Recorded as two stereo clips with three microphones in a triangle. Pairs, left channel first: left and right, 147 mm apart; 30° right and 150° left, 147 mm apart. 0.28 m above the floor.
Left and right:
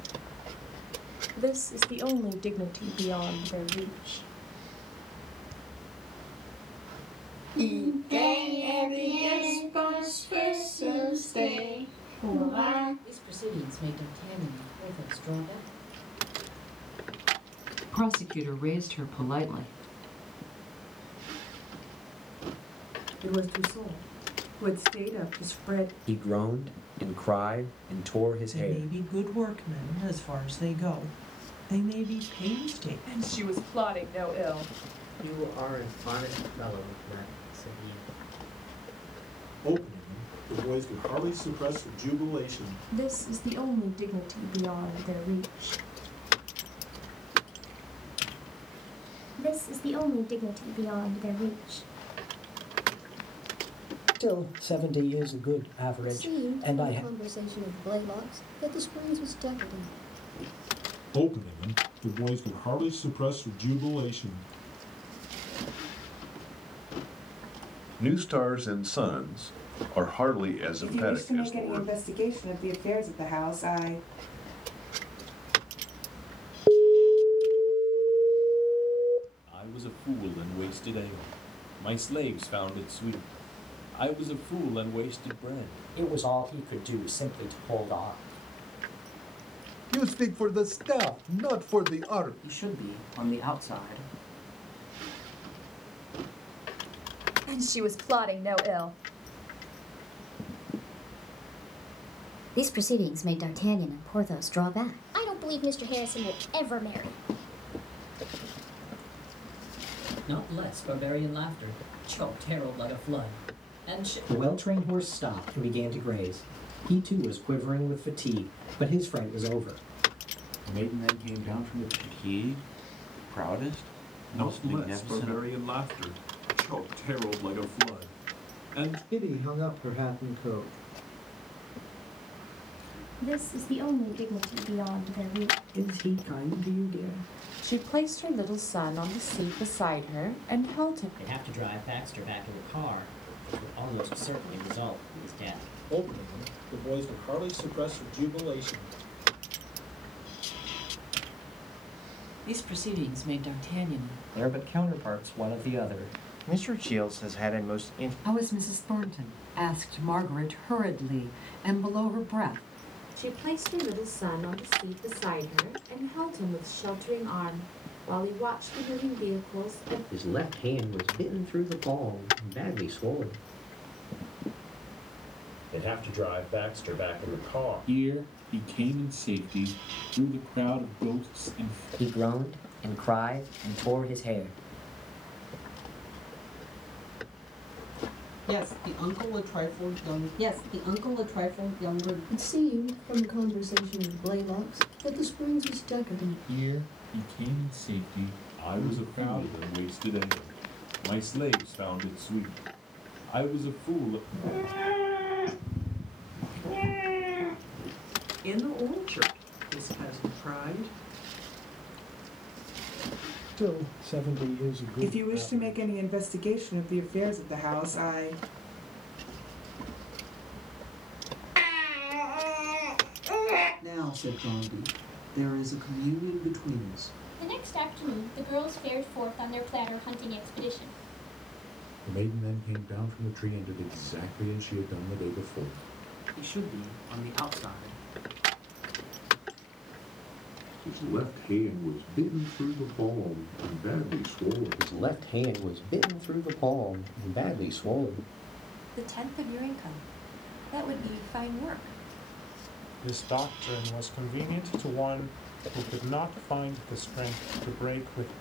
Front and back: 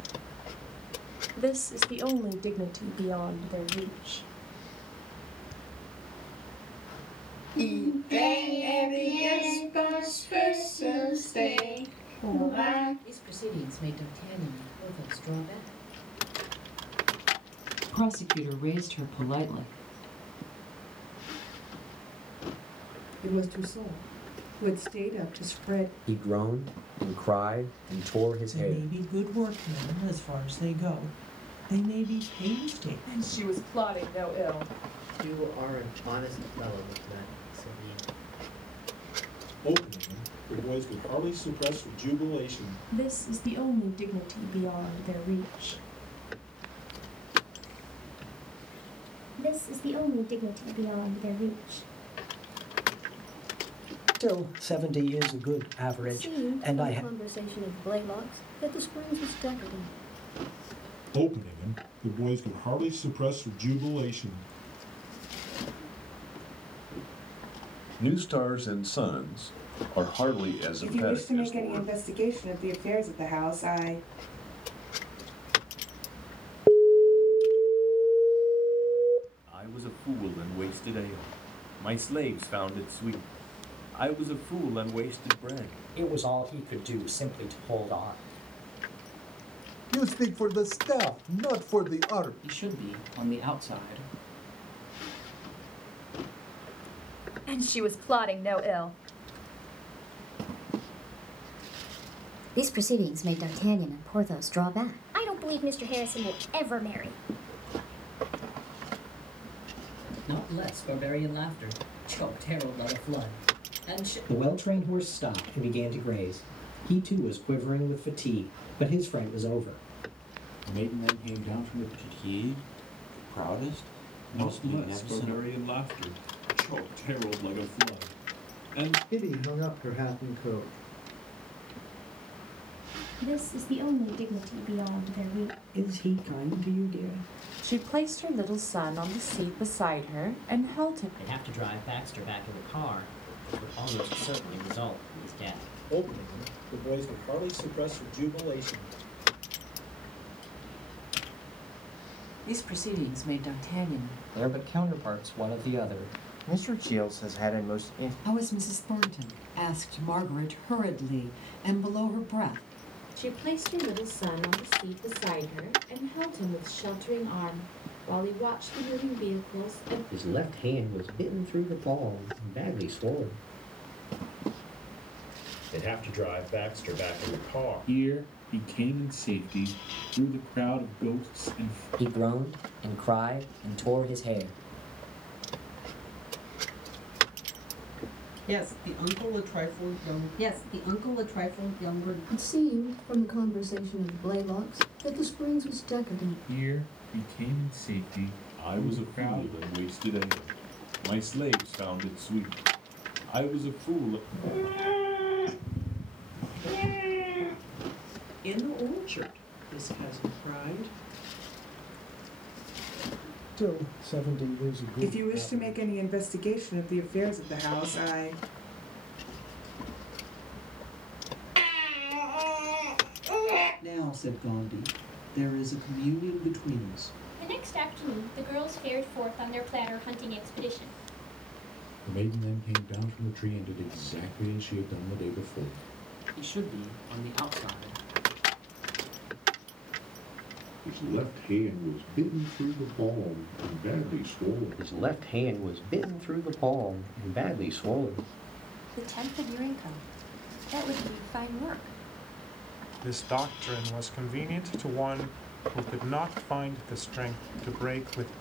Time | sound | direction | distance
1.4 | a woman speaking | 110° right | 1.2 m
7.6 | singing | 35° right | 1.3 m
13.0 | a woman speaking | 35° right | 4.5 m
17.9 | a woman speaking | 10° left | 2.5 m
23.2 | a woman speaking | 165° left | 2.5 m
26.1 | a man speaking | straight behind | 1.1 m
28.5 | a woman speaking | 175° left | 2 m
33.1 | a woman speaking | 5° left | 1.6 m
35.2 | a man speaking | 155° left | 3.5 m
39.6 | a man speaking | 20° right | 3.5 m
42.9 | a woman speaking | 25° right | 2.5 m
49.4 | a woman speaking | straight behind | 2.5 m
54.2 | a man speaking | 60° left | 1.3 m
56.0 | a woman speaking | 95° right | 1.0 m
61.1 | a man speaking | 130° left | 2.5 m
68.0 | a man speaking | 10° right | 1.3 m
70.8 | a woman speaking | 140° left | 2.0 m
76.7 | an alarm | 135° right | 0.6 m
79.5 | a man speaking | 85° left | 1.1 m
86.0 | a man speaking | 135° left | 2.5 m
89.9 | a man speaking | 15° right | 1.0 m
92.4 | a man speaking | 160° left | 1.7 m
97.5 | a woman speaking | 95° right | 0.9 m
102.6 | a woman speaking | 120° left | 0.9 m
105.1 | a woman speaking | 90° left | 1.0 m
110.3 | a man speaking | 35° right | 4.5 m
114.3 | a man speaking | 35° right | 2.5 m
120.7 | a man speaking | 10° right | 2.5 m
122.0 | a man speaking | 10° left | 1.9 m
124.4 | a man speaking | 15° right | 2 m
129.1 | a man speaking | 40° right | 3.5 m
133.2 | a woman speaking | 175° left | 2.5 m
135.7 | a man speaking | 165° left | 2.5 m
137.6 | a woman speaking | 115° left | 1.4 m
141.2 | a man speaking | 70° right | 2.5 m
145.9 | a man speaking | 35° right | 4 m
152.5 | a woman speaking | 95° right | 1.9 m
154.3 | a man speaking | 160° right | 1.9 m
156.5 | a man speaking | 5° left | 1.1 m
158.2 | a woman speaking | 10° right | 2.0 m
163.2 | a woman speaking | 20° right | 4 m
170.1 | a man speaking | 170° left | 3.5 m
175.7 | a man speaking | 35° right | 4.5 m
177.9 | a man speaking | 45° right | 4 m
182.0 | a man speaking | 165° left | 1.4 m
188.5 | a woman speaking | 145° left | 3 m
190.4 | a woman speaking | 45° right | 2 m
192.3 | a woman speaking | 25° left | 1.5 m
196.5 | a man speaking | 40° right | 4.5 m
198.6 | a man speaking | 130° left | 1.3 m
204.3 | a cat meowing | 5° left | 2.5 m
208.4 | a woman speaking | 15° right | 3 m
213.6 | a man speaking | 10° right | 1.0 m
215.0 | a woman speaking | 45° right | 2.5 m
221.6 | a baby crying | 160° right | 3 m
223.8 | a woman speaking | 25° right | 4 m
227.4 | a woman speaking | 135° left | 2.5 m
232.1 | a man speaking | 20° right | 4 m
236.4 | a man speaking | 165° right | 2.5 m
240.8 | a man speaking | 160° left | 3 m
244.8 | a man speaking | 80° left | 1.3 m
249.0 | a woman speaking | 150° right | 2 m
253.0 | a man speaking | 65° left | 1.2 m